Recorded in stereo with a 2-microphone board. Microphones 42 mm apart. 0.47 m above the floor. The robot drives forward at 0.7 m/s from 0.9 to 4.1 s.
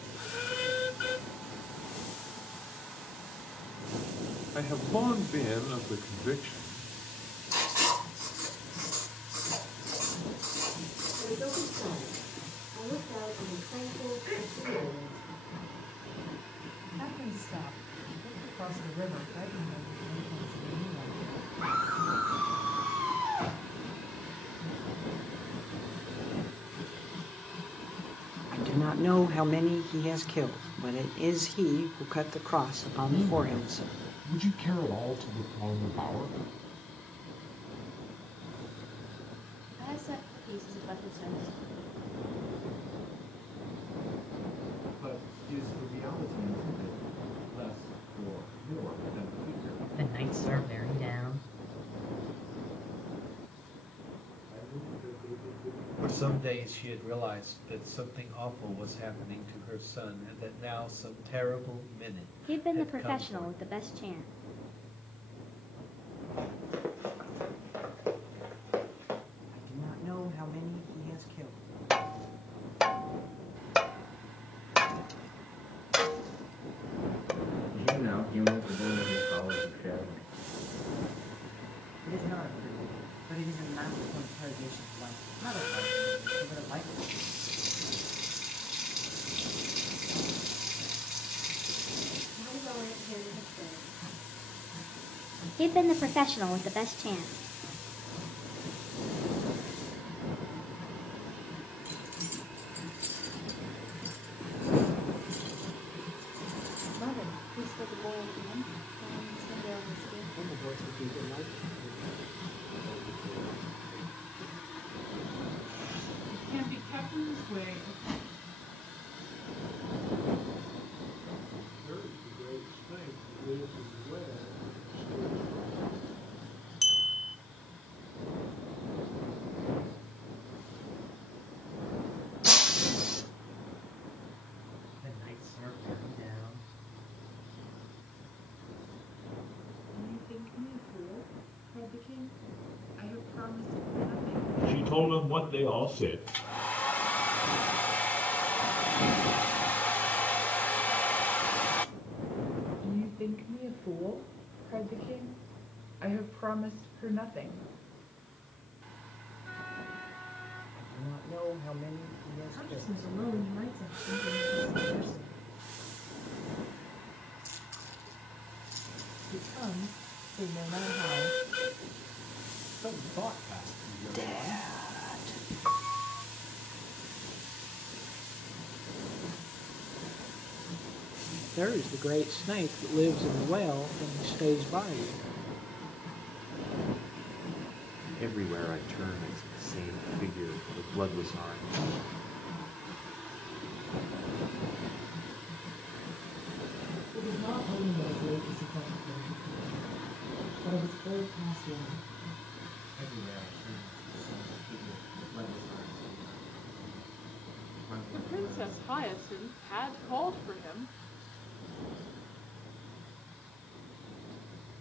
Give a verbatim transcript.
I have long been of the conviction For the double side, I looked out on a tranquil, peaceful Captain stopped, looked across the river, frightened by the influence of the moonlight. I do not know how many he has killed, but it is he who cut the cross upon the foreheads. Would you care at all to look along the bower? I have set pieces above his nose. But is the reality intended less or more than the figure? The nights are very down. For some days she had realized that something awful was happening to her son, and that now some terrible minute He'd been the professional with the best chance. I do not know how many he has killed. You know, he wants to go into his college and fail. It is not a proof, but it is a masterful interrogation of life. Not of life, but of life. He'd been the professional with the best chance. Mother, he's still the boy at the end, and Cinderella on his skin. And the boys would be delighted. It can be kept in this way. There's the great snake that lives in the web and steals from us. The nights are very down. You think me a fool? cried the king. I have promised nothing. She told him what they all said. Think me a fool? cried the king. I have promised her nothing. I do not know how many he has killed. Consciousness alone unites us into the same person. He comes, they know not how. Some thought passed through your mind. There is the great snake that lives in the well and stays by you. Everywhere I turn, I see the same figure with bloodless arms. It is not only that his late disappointment made me feel, but of his full past life. Everywhere I turn, I see the same figure with bloodless arms behind. The Princess Hyacinth had called for him.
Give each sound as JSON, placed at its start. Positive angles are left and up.
{"t": 4.5, "sound": "a man speaking", "side_deg": 5, "distance_m": 1.3}
{"t": 7.5, "sound": "writing", "side_deg": -75, "distance_m": 6.0}
{"t": 11.2, "sound": "a woman speaking", "side_deg": -60, "distance_m": 6.0}
{"t": 14.2, "sound": "a sneeze", "side_deg": -75, "distance_m": 7.0}
{"t": 16.8, "sound": "a woman speaking", "side_deg": -70, "distance_m": 3.5}
{"t": 21.6, "sound": "a scream", "side_deg": -65, "distance_m": 4.5}
{"t": 28.5, "sound": "a man speaking", "side_deg": -10, "distance_m": 0.9}
{"t": 33.1, "sound": "a man speaking", "side_deg": 10, "distance_m": 2.5}
{"t": 39.7, "sound": "a woman speaking", "side_deg": -70, "distance_m": 3.0}
{"t": 45.0, "sound": "a man speaking", "side_deg": -65, "distance_m": 6.0}
{"t": 50.0, "sound": "a man speaking", "side_deg": 20, "distance_m": 1.8}
{"t": 54.5, "sound": "a man speaking", "side_deg": -55, "distance_m": 5.5}
{"t": 56.0, "sound": "a man speaking", "side_deg": -50, "distance_m": 2.5}
{"t": 62.5, "sound": "a woman speaking", "side_deg": -25, "distance_m": 0.9}
{"t": 66.4, "sound": "running footsteps", "side_deg": -70, "distance_m": 6.5}
{"t": 69.5, "sound": "a man speaking", "side_deg": -55, "distance_m": 3.0}
{"t": 71.9, "sound": "tapping", "side_deg": -15, "distance_m": 0.8}
{"t": 77.7, "sound": "a man speaking", "side_deg": -70, "distance_m": 6.0}
{"t": 82.0, "sound": "a man speaking", "side_deg": -50, "distance_m": 3.5}
{"t": 87.0, "sound": "a running tap", "side_deg": -10, "distance_m": 2.5}
{"t": 92.4, "sound": "a woman speaking", "side_deg": -65, "distance_m": 8.5}
{"t": 95.6, "sound": "a woman speaking", "side_deg": -20, "distance_m": 0.8}
{"t": 101.8, "sound": "keys jangling", "side_deg": -50, "distance_m": 2.5}
{"t": 106.9, "sound": "a woman speaking", "side_deg": 0, "distance_m": 2.0}
{"t": 110.4, "sound": "a woman speaking", "side_deg": 15, "distance_m": 1.4}
{"t": 112.9, "sound": "tearing paper", "side_deg": -55, "distance_m": 6.0}
{"t": 116.3, "sound": "a woman speaking", "side_deg": -65, "distance_m": 5.5}
{"t": 118.0, "sound": "a whoosh", "side_deg": -5, "distance_m": 1.0}
{"t": 121.8, "sound": "a man speaking", "side_deg": -55, "distance_m": 6.0}
{"t": 126.8, "sound": "a clink", "side_deg": -5, "distance_m": 0.6}
{"t": 132.4, "sound": "breaking glass", "side_deg": -15, "distance_m": 1.2}
{"t": 135.0, "sound": "a man speaking", "side_deg": -70, "distance_m": 3.5}
{"t": 139.9, "sound": "a woman speaking", "side_deg": 10, "distance_m": 3.0}
{"t": 144.6, "sound": "a man speaking", "side_deg": 30, "distance_m": 2.0}
{"t": 146.3, "sound": "a hair dryer", "side_deg": 35, "distance_m": 0.6}
{"t": 152.8, "sound": "a woman speaking", "side_deg": -45, "distance_m": 2.5}
{"t": 159.4, "sound": "a flute", "side_deg": -20, "distance_m": 3.0}
{"t": 160.8, "sound": "a man speaking", "side_deg": 35, "distance_m": 1.4}
{"t": 162.5, "sound": "a woman speaking", "side_deg": -45, "distance_m": 5.0}
{"t": 167.4, "sound": "chewing", "side_deg": -85, "distance_m": 4.5}
{"t": 169.3, "sound": "a woman speaking", "side_deg": -55, "distance_m": 2.5}
{"t": 172.8, "sound": "a man speaking", "side_deg": -20, "distance_m": 3.0}
{"t": 174.1, "sound": "whispering", "side_deg": 5, "distance_m": 1.3}
{"t": 175.7, "sound": "a piano", "side_deg": -10, "distance_m": 0.5}
{"t": 181.6, "sound": "a man speaking", "side_deg": -25, "distance_m": 0.8}
{"t": 188.2, "sound": "a man speaking", "side_deg": -25, "distance_m": 1.1}
{"t": 191.7, "sound": "an explosion", "side_deg": -65, "distance_m": 3.5}
{"t": 197.1, "sound": "a woman speaking", "side_deg": -70, "distance_m": 8.0}
{"t": 203.0, "sound": "a man speaking", "side_deg": -45, "distance_m": 6.0}
{"t": 208.1, "sound": "a woman speaking", "side_deg": 40, "distance_m": 0.9}